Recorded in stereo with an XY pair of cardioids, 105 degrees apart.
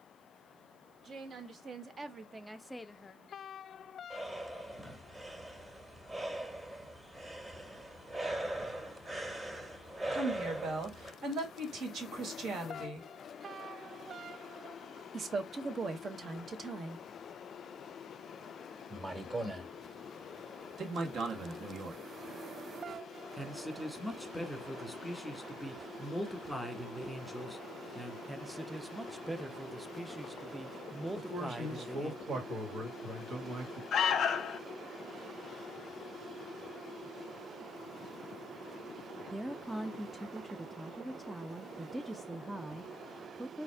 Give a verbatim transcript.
Jane understands everything I say to her. Come here, Belle, and let me teach you Christianity. He spoke to the boy from time to time. Maricona. Think Mike Donovan of New York. Hence it is much better for the species to be multiplied in the angels, and hence it is much better for the species to be multiplied in the angels. Full cluck over it, but I don't like it. Thereupon he took her to the top of the tower, prodigiously high, put her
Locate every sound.
1.0 s a woman speaking: 55° right, 1.4 m; by 3.2 s 45° left, 0.6 m
4.1 s breathing: 25° right, 1.4 m
10.1 s a woman speaking: 70° right, 1.8 m
15.1 s a woman speaking: 45° right, 0.9 m
18.9 s a man speaking: 30° right, 1.4 m
20.8 s a man speaking: 60° right, 1.3 m
23.4 s a man speaking: straight ahead, 1.3 m
28.3 s a man speaking: 15° right, 0.6 m
31.1 s a man speaking: 70° right, 1.8 m
33.9 s an alarm: 60° left, 0.6 m
39.3 s a woman speaking: 10° right, 0.5 m